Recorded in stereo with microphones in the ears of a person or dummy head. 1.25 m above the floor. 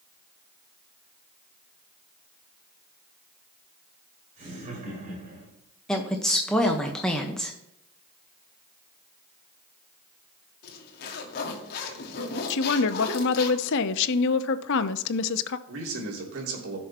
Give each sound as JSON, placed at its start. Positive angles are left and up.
{"t": 4.4, "sound": "laughter", "side_deg": -35, "distance_m": 5.0}
{"t": 5.9, "sound": "a woman speaking", "side_deg": 5, "distance_m": 1.2}
{"t": 10.6, "sound": "a zipper", "side_deg": 55, "distance_m": 1.6}
{"t": 12.5, "sound": "a woman speaking", "side_deg": 65, "distance_m": 0.6}
{"t": 15.7, "sound": "a man speaking", "side_deg": -85, "distance_m": 3.0}